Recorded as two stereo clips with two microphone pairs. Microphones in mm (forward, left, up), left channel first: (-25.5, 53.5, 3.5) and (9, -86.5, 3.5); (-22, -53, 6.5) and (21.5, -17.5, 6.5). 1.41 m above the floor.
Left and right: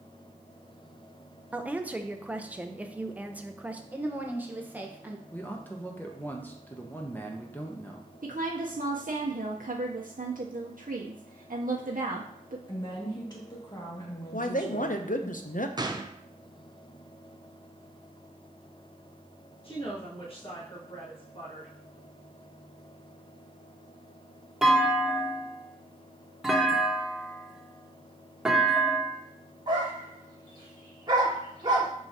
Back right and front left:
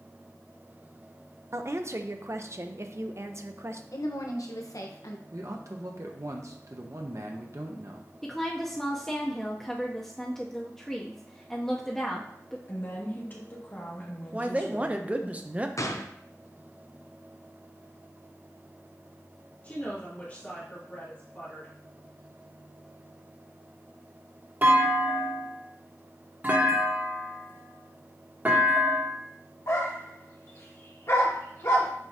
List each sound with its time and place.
1.5 s a woman speaking: straight ahead, 0.6 m
3.9 s a woman speaking: 155° right, 1.1 m
5.3 s a man speaking: 25° left, 0.9 m
8.2 s a woman speaking: 60° right, 0.7 m
12.7 s a woman speaking: 165° left, 2.0 m
14.3 s a man speaking: 100° left, 0.6 m
15.8 s a gunshot: 135° right, 0.6 m
19.6 s a woman speaking: 155° left, 2.5 m
24.6 s a clunk: 5° left, 1.1 m
29.7 s a dog barking: 130° right, 1.6 m